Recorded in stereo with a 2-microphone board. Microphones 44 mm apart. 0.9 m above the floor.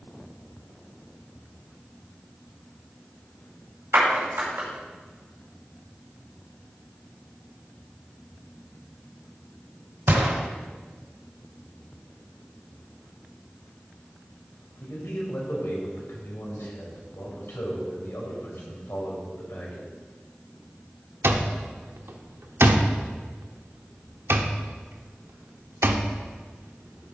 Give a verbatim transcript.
You can lead led the way with the canoe on his head, while the tow and the other Frenchman followed with the baggage.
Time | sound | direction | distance
3.9 | a clap | 65° right (ahead or behind) | 4.5 m
10.1 | a gunshot | 60° right (ahead or behind) | 1.9 m
14.8 | a man speaking | 85° left | 4 m
21.2 | an alarm clock | 80° right | 0.9 m